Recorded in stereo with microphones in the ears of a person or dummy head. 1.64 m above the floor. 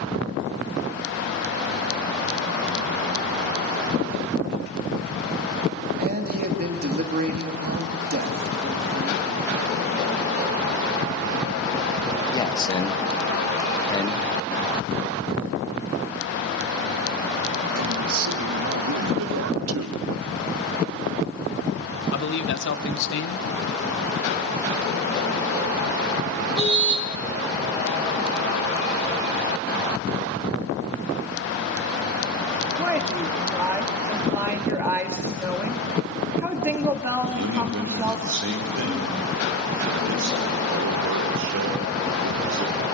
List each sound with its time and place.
6.0 s a man speaking: 55° right (ahead or behind), 2.5 m
12.3 s a man speaking: 15° left (ahead or behind), 1.0 m
17.8 s a man speaking: 75° right (ahead or behind), 1.8 m
22.1 s a man speaking: 70° left (ahead or behind), 1.9 m
26.6 s a car horn: 25° left (ahead or behind), 3 m
32.8 s a woman speaking: 10° right (ahead or behind), 3 m
37.3 s a man speaking: 75° right (ahead or behind), 5 m